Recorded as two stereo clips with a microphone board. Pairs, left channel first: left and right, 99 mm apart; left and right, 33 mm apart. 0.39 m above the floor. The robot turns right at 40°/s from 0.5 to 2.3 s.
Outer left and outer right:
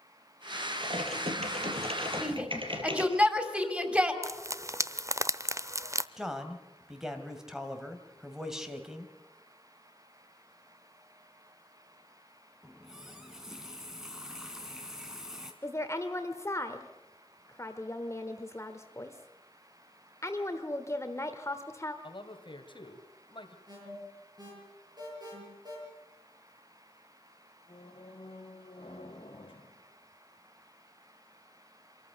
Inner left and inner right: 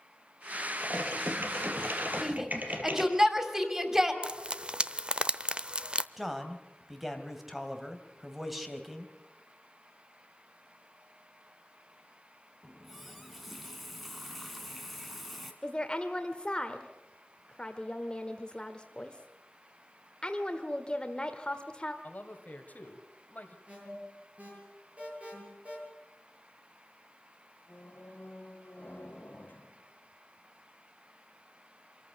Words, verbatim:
Weeping, and you'll never see me again. John, began Ruth Tolliver, her voice shaking. Is there anyone inside? Cried the young man in his loudest voice. Anyone who will give a night hospitality? A love affair, too. Like...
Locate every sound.
0.8 s typing on a keyboard: 115° right, 3 m; by 3.2 s 55° right, 3 m
2.2 s a shout: 10° right (ahead or behind), 2.5 m
4.2 s frying: 30° right (ahead or behind), 0.5 m
6.2 s a man speaking: 5° right (ahead or behind), 2.5 m
12.6 s a running tap: 5° right (ahead or behind), 2.5 m
15.6 s a woman speaking: 30° left (ahead or behind), 1.3 m
22.0 s a man speaking: 55° left (ahead or behind), 2.5 m
23.7 s an alarm: 40° right (ahead or behind), 8 m
27.7 s a squeak: 55° left (ahead or behind), 4 m